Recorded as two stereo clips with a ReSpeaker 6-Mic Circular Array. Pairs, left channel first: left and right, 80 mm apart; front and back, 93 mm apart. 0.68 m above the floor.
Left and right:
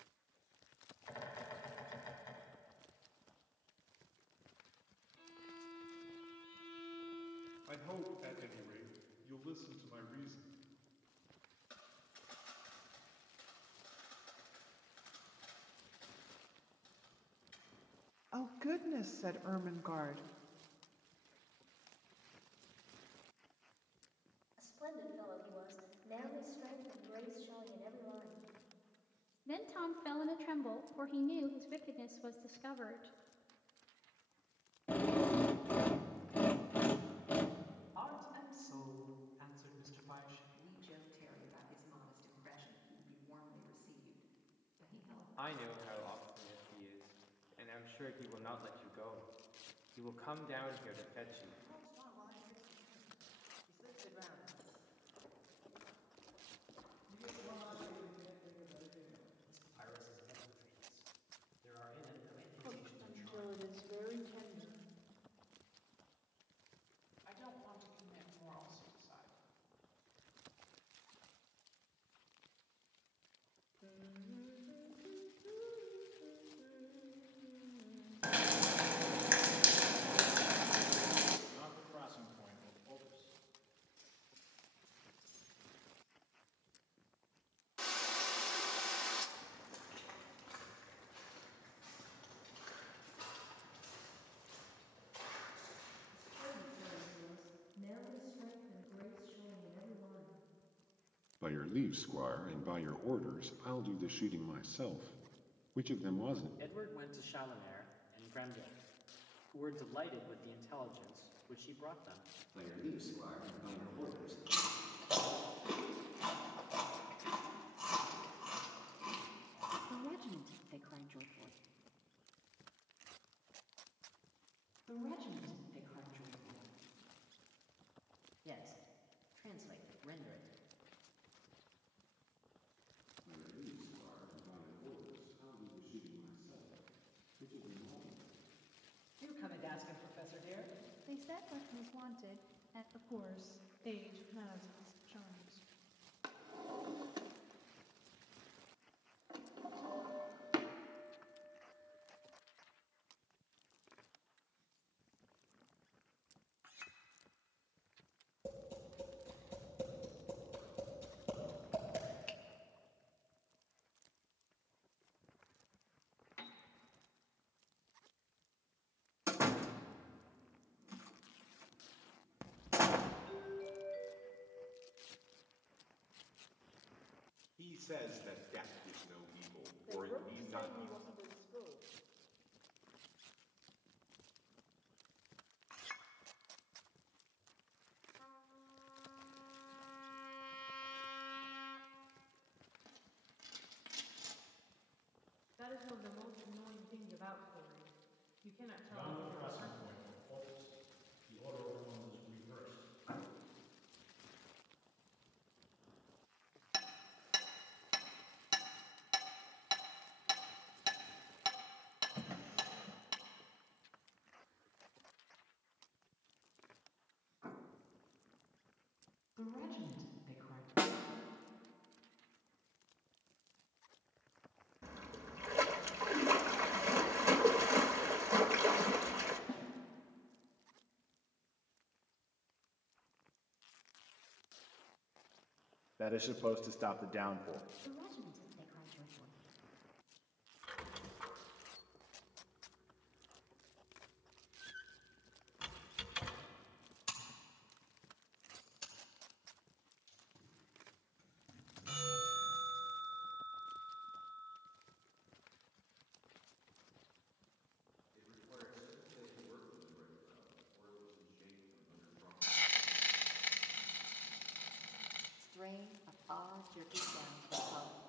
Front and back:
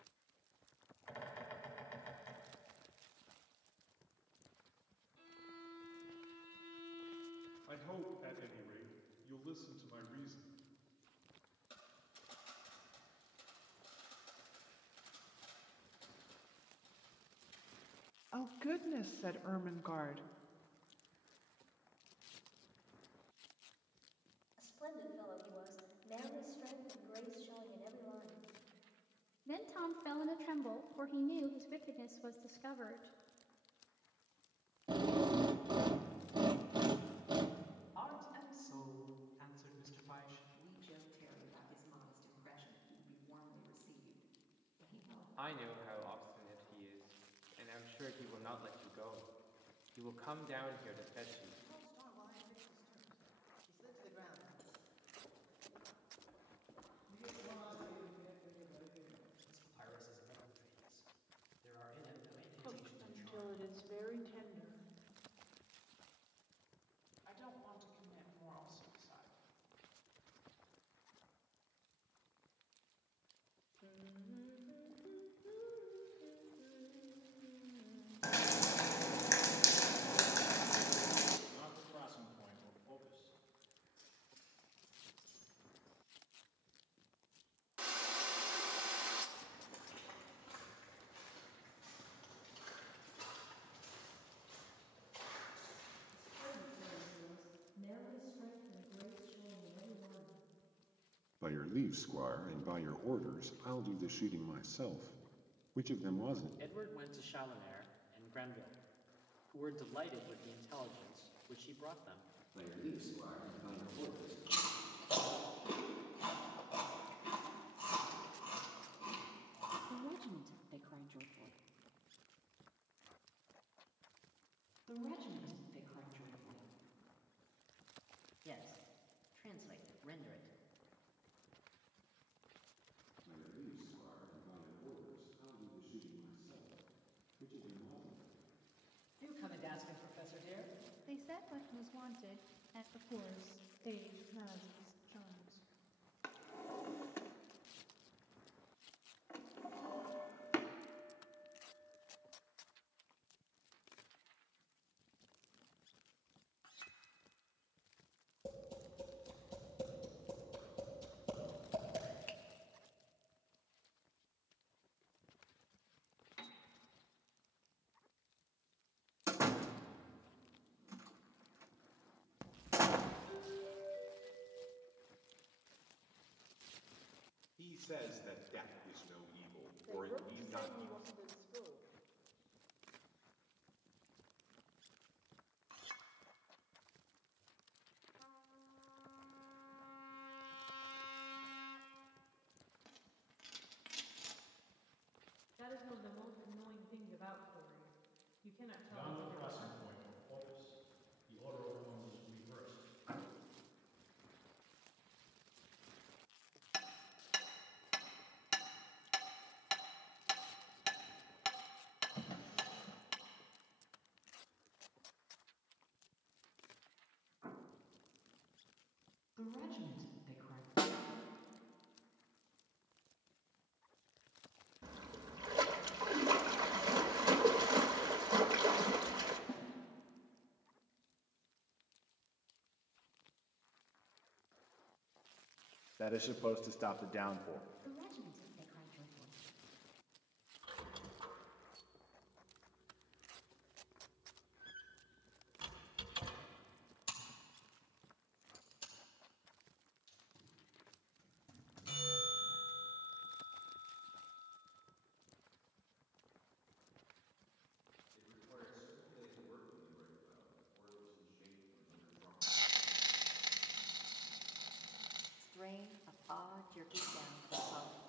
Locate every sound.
1.1 s a bird: 55° left, 2.5 m
5.2 s a violin: 10° left, 2 m
7.7 s a man speaking: 30° right, 2.5 m
11.7 s a dropped coin: 15° left, 3 m
18.3 s a woman speaking: 65° right, 0.6 m
24.6 s a woman speaking: 45° right, 3 m
29.5 s a woman speaking: 40° left, 0.6 m
34.9 s a drill: 155° left, 0.5 m
38.0 s a woman speaking: 50° right, 4 m
40.5 s a woman speaking: 25° right, 7 m
45.4 s a man speaking: 125° left, 1.2 m
51.6 s a man speaking: 40° right, 4.5 m
54.6 s footsteps: 15° left, 4.5 m; by 57.9 s 45° left, 5.5 m
57.1 s a man speaking: 20° right, 6.5 m
59.5 s a man speaking: 30° left, 4.5 m
62.6 s a woman speaking: 75° right, 1.7 m
67.2 s a woman speaking: 25° left, 4 m
73.8 s singing: 25° left, 1.8 m
78.2 s dripping: 35° right, 0.6 m
81.5 s a man speaking: 20° right, 4 m
84.0 s keys jangling: 30° left, 7 m
87.8 s frying: 150° left, 1.0 m
89.4 s footsteps: 5° left, 2 m; by 97.1 s 20° left, 13.5 m
96.1 s a woman speaking: 10° right, 5 m
101.4 s a man speaking: 145° right, 0.7 m
106.6 s a man speaking: 45° left, 1.4 m
112.5 s a man speaking: 5° left, 7 m
114.5 s chewing: 10° right, 2.5 m
119.9 s a woman speaking: 155° right, 0.7 m
121.2 s a finger snap: 55° left, 3 m
124.9 s a woman speaking: 5° left, 4.5 m
128.4 s a man speaking: 70° right, 1.3 m
133.2 s a man speaking: 25° right, 6 m
139.2 s a man speaking: 25° left, 3.5 m
141.1 s a woman speaking: 105° right, 0.8 m
142.9 s a woman speaking: straight ahead, 1.1 m
146.2 s a drawer: 65° right, 0.6 m
149.8 s a bell: 20° left, 6.5 m
156.6 s a clink: 30° right, 0.9 m
158.4 s tapping: 30° right, 4 m
162.3 s a finger snap: 35° left, 0.6 m
166.4 s a piano: 40° left, 1.1 m
169.3 s a door slam: 130° right, 0.5 m
173.3 s a doorbell: 10° right, 5.5 m
177.6 s a man speaking: 40° right, 2 m
179.9 s a woman speaking: 135° left, 0.9 m
185.7 s a clink: 170° left, 0.7 m
188.2 s a trumpet: 15° left, 1.2 m
192.8 s a rattle: 95° right, 1.0 m
195.6 s a woman speaking: 25° right, 2 m
198.9 s a man speaking: 35° left, 4.5 m
203.1 s an explosion: 115° left, 0.8 m
206.7 s hammering: 85° right, 0.9 m
212.2 s a drawer: 30° right, 1.1 m
217.4 s an explosion: 130° right, 0.7 m
219.4 s a woman speaking: 40° left, 6 m
220.8 s a snare drum: 25° right, 1.0 m
224.8 s a splash: 140° right, 0.8 m
229.5 s a snare drum: 15° left, 4.5 m
236.0 s a man speaking: 50° right, 0.6 m
237.8 s a woman speaking: 50° left, 2.5 m
240.6 s a squeak: 165° right, 1.2 m
247.1 s scissors: 10° left, 1.9 m
250.1 s tape being pulled: 40° right, 4 m
251.8 s a bell: 20° right, 1.9 m
258.1 s a man speaking: 35° right, 6 m
262.4 s frying: 155° left, 0.8 m
265.4 s a woman speaking: 65° right, 1.0 m
266.9 s chewing: 5° right, 4 m